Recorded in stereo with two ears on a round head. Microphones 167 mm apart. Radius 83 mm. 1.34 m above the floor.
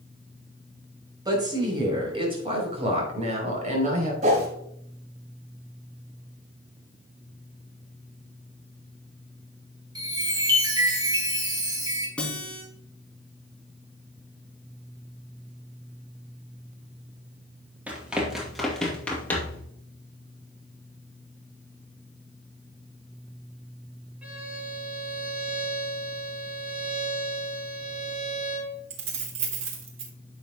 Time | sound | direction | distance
1.2 | a woman speaking | 20° right (ahead or behind) | 4.5 m
4.2 | a whoosh | 40° right (ahead or behind) | 4.5 m
9.9 | a chime | 20° right (ahead or behind) | 3 m
12.2 | a guitar | 5° left (ahead or behind) | 3.5 m
17.9 | running footsteps | 10° right (ahead or behind) | 2.5 m
24.2 | a violin | 5° right (ahead or behind) | 5 m
28.9 | keys jangling | 70° right (ahead or behind) | 1.8 m